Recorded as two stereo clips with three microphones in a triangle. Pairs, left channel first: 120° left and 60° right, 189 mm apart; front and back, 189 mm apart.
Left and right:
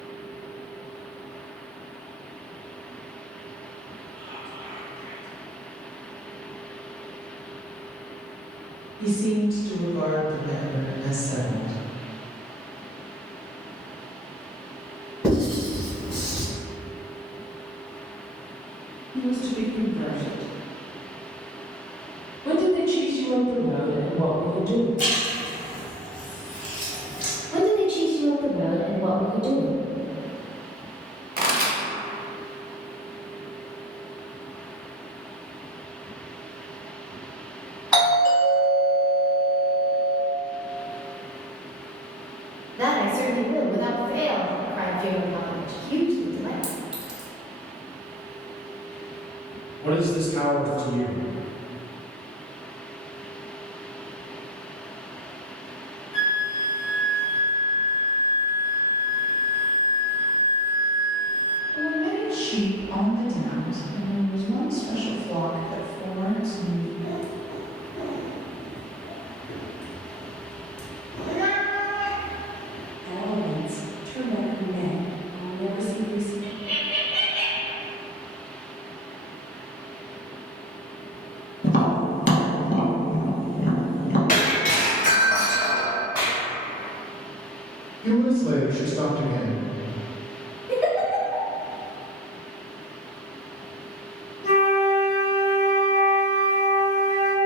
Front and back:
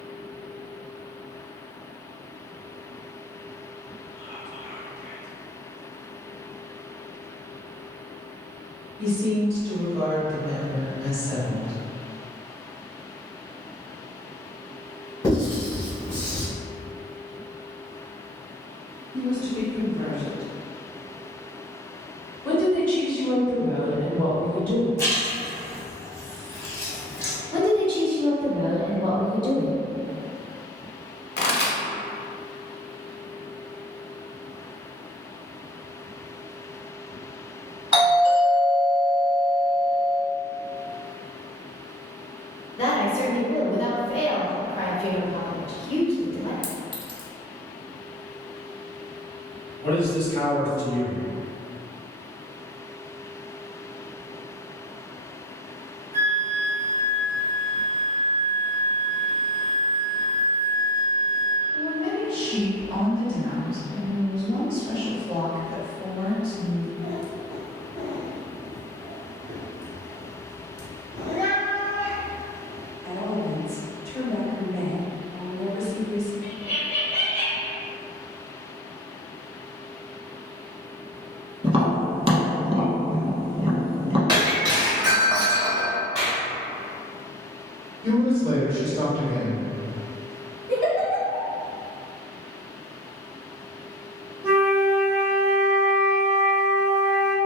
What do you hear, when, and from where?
4.2 s whispering: 165° right, 1.3 m
9.0 s a woman speaking: 120° left, 2.0 m
15.2 s writing: 40° left, 1.6 m
19.1 s a woman speaking: 170° left, 0.8 m
22.4 s a woman speaking: 70° left, 0.9 m
25.0 s a splash: 75° left, 0.8 m
27.5 s a woman speaking: 135° right, 1.0 m
31.4 s a pop: 20° right, 0.6 m
37.9 s a doorbell: 160° right, 1.9 m
42.8 s a woman speaking: 5° left, 0.9 m
46.6 s a clink: 140° right, 0.6 m
49.8 s a man speaking: 70° left, 1.9 m
56.1 s a flute: 65° left, 2.0 m
61.7 s a woman speaking: 145° left, 1.1 m
67.0 s a cat meowing: 140° left, 1.0 m
73.0 s a woman speaking: 40° right, 1.5 m
76.4 s laughter: 110° left, 2.0 m
81.6 s tapping: 125° left, 0.7 m
84.3 s breaking glass: 125° left, 0.5 m
86.2 s a clap: 15° left, 0.8 m
88.0 s a man speaking: 150° left, 1.7 m
90.7 s a giggle: 20° left, 0.9 m
94.4 s a flute: 105° left, 0.7 m